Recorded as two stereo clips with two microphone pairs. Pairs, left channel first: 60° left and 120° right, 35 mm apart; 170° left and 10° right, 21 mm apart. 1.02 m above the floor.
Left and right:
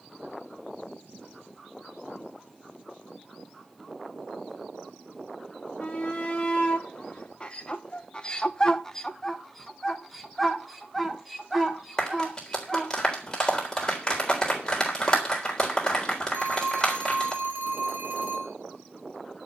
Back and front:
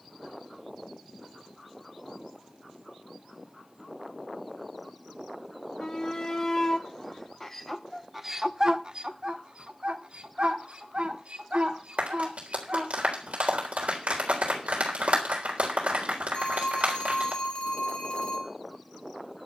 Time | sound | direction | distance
5.8 | a shout | 130° left | 1.7 m
12.0 | a clap | 5° right | 3.5 m
16.3 | a phone ringing | 160° right | 3.5 m